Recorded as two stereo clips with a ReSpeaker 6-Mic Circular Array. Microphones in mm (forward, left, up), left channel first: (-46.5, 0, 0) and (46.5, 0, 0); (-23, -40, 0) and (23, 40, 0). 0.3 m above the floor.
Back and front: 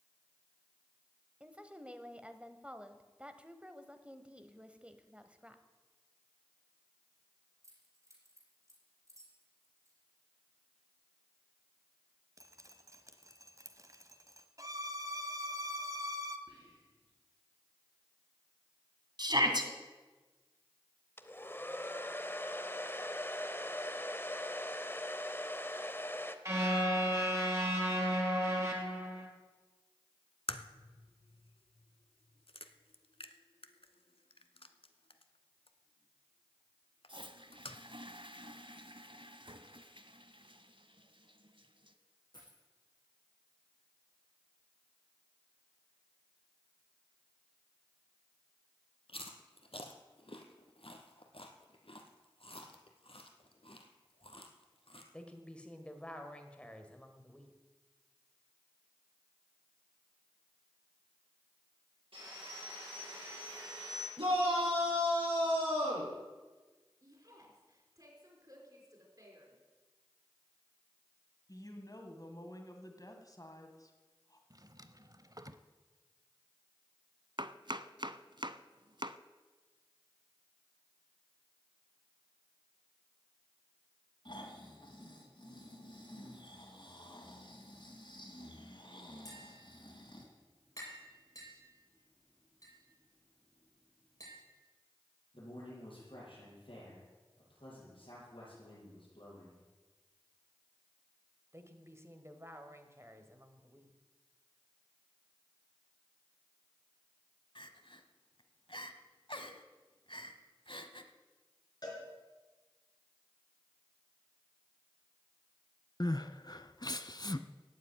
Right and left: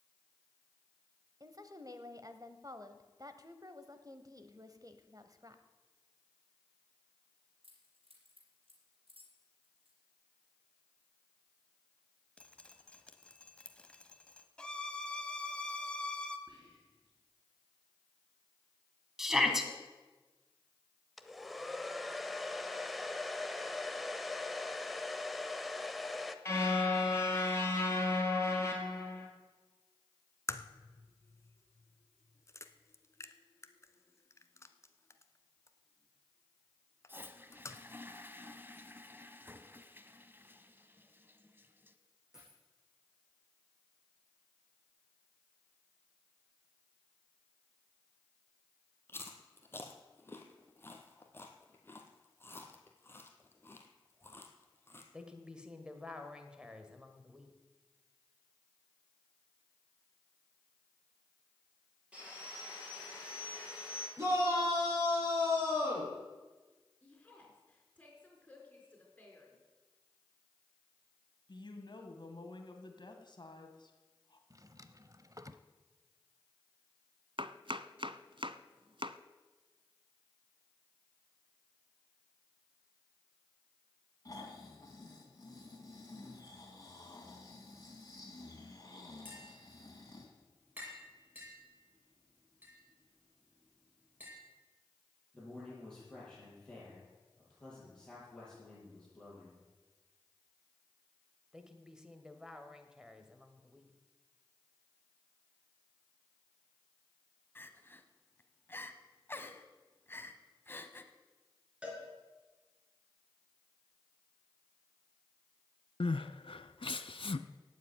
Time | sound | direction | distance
1.4 | a woman speaking | 70° left | 1.1 m
7.6 | keys jangling | 55° left | 4.5 m
12.4 | dripping | 45° right | 1.1 m
14.6 | a violin | 45° right | 1.2 m
16.5 | whispering | 10° left | 4 m
19.2 | a shout | 25° right | 2.5 m
21.2 | a hair dryer | 150° left | 0.9 m
26.4 | a car horn | 60° right | 3 m
30.5 | a crack | straight behind | 0.9 m
37.1 | a toilet flushing | 5° right | 0.9 m
42.3 | a dropped coin | 145° left | 8 m
49.1 | chewing | 175° left | 1.8 m
55.1 | a woman speaking | 120° left | 1.5 m
62.1 | sawing | 20° right | 7 m
64.2 | a shout | straight ahead | 8 m
67.0 | a woman speaking | 45° right | 4.5 m
71.5 | a woman speaking | 140° right | 2.0 m
74.5 | a drawer | 25° left | 0.7 m
77.4 | chopping | 35° left | 0.6 m
84.2 | snoring | 165° right | 3 m
89.2 | tapping | 130° left | 9.5 m
95.3 | a man speaking | 160° left | 8 m
101.5 | a woman speaking | 15° right | 1.5 m
107.5 | crying | 175° left | 1.0 m
111.8 | a cowbell | 135° left | 4.5 m
116.0 | crying | 140° right | 0.6 m